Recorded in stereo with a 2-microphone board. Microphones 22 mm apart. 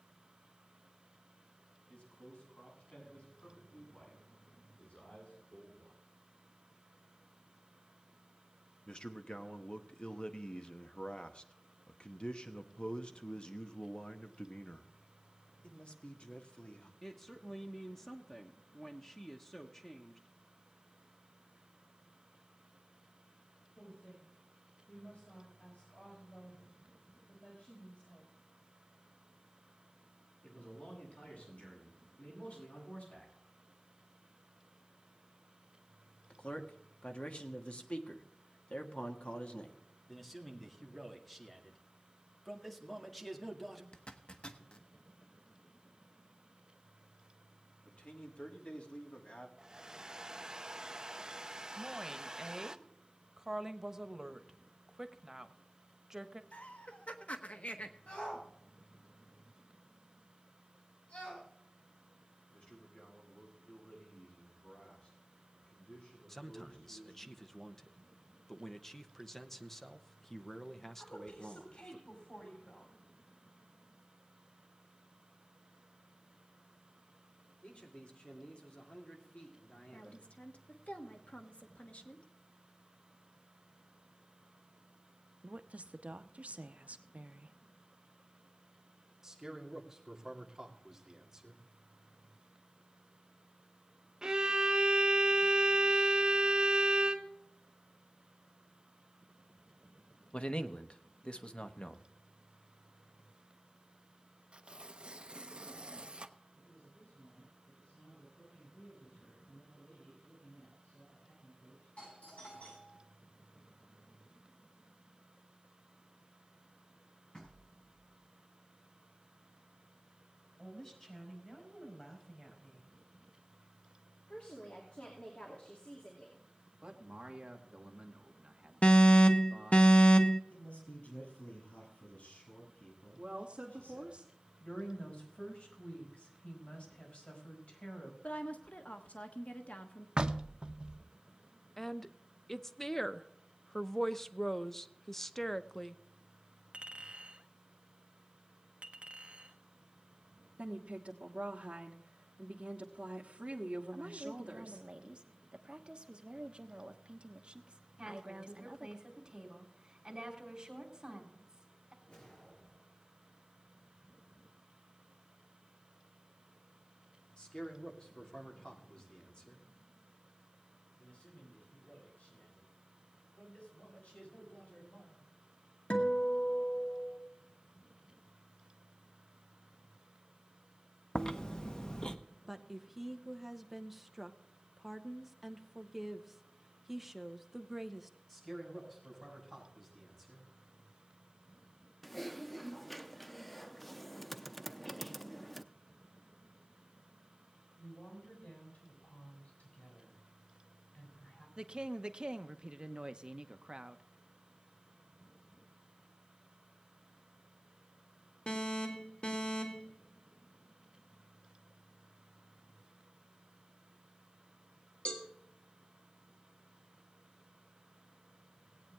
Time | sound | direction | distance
1.9 | a man speaking | 70° left (ahead or behind) | 6 m
8.9 | a man speaking | 45° left (ahead or behind) | 1.0 m
15.6 | a man speaking | 50° left (ahead or behind) | 1.5 m
17.0 | a woman speaking | 25° left (ahead or behind) | 0.9 m
23.8 | a woman speaking | 85° left | 5.5 m
30.4 | a man speaking | 80° left | 9 m
36.3 | a man speaking | 60° left (ahead or behind) | 1.6 m
40.1 | a man speaking | 5° left (ahead or behind) | 2 m
43.9 | a zipper | 50° left (ahead or behind) | 1.0 m
47.8 | a man speaking | 70° left (ahead or behind) | 2.5 m
49.6 | a hair dryer | 30° right (ahead or behind) | 0.5 m
51.8 | a woman speaking | 20° right (ahead or behind) | 1.0 m
56.5 | laughter | 70° left (ahead or behind) | 1.3 m
58.1 | a shout | 70° left (ahead or behind) | 6 m
62.5 | a man speaking | 55° left (ahead or behind) | 8 m
66.3 | a man speaking | 15° left (ahead or behind) | 0.8 m
71.0 | a woman speaking | 65° left (ahead or behind) | 3 m
77.6 | a man speaking | 55° left (ahead or behind) | 3 m
79.9 | a woman speaking | 70° left (ahead or behind) | 1.4 m
85.4 | a woman speaking | 70° right (ahead or behind) | 0.8 m
89.2 | a man speaking | 20° right (ahead or behind) | 2.5 m
94.2 | a violin | 35° right (ahead or behind) | 0.9 m
100.3 | a man speaking | 55° left (ahead or behind) | 0.9 m
104.5 | tearing paper | 45° right (ahead or behind) | 0.6 m
106.5 | a man speaking | 70° left (ahead or behind) | 9.5 m
112.0 | a doorbell | 65° left (ahead or behind) | 9 m
117.3 | knocking | 40° left (ahead or behind) | 5 m
120.6 | a woman speaking | 15° left (ahead or behind) | 4.5 m
124.3 | a woman speaking | 65° left (ahead or behind) | 2.5 m
126.8 | a man speaking | 45° right (ahead or behind) | 2.0 m
128.8 | an alarm | 70° left (ahead or behind) | 0.9 m
130.5 | a man speaking | 70° left (ahead or behind) | 7.5 m
133.2 | a woman speaking | 45° right (ahead or behind) | 2 m
134.6 | a woman speaking | 70° left (ahead or behind) | 5 m
138.2 | a woman speaking | 80° left | 1.1 m
140.2 | knocking | 40° right (ahead or behind) | 0.7 m
141.8 | a woman speaking | 15° left (ahead or behind) | 0.6 m
146.7 | a clink | 55° right (ahead or behind) | 1.0 m
150.6 | a woman speaking | 80° right | 1.4 m
153.9 | a woman speaking | 50° right (ahead or behind) | 1.2 m
158.0 | a woman speaking | 30° right (ahead or behind) | 3 m
162.0 | a whoosh | 45° left (ahead or behind) | 5 m
167.4 | a man speaking | 40° left (ahead or behind) | 3 m
171.0 | a man speaking | 85° left | 7.5 m
175.9 | a guitar | 75° left (ahead or behind) | 2.0 m
181.2 | chewing | 35° left (ahead or behind) | 0.8 m
182.5 | a woman speaking | 5° right (ahead or behind) | 1.1 m
188.3 | a man speaking | 10° left (ahead or behind) | 5.5 m
192.0 | typing on a keyboard | 5° left (ahead or behind) | 0.6 m
197.8 | a woman speaking | 80° left | 7 m
201.6 | a woman speaking | 40° right (ahead or behind) | 0.8 m
208.5 | an alarm | 55° left (ahead or behind) | 2 m
215.1 | a cowbell | 55° left (ahead or behind) | 2 m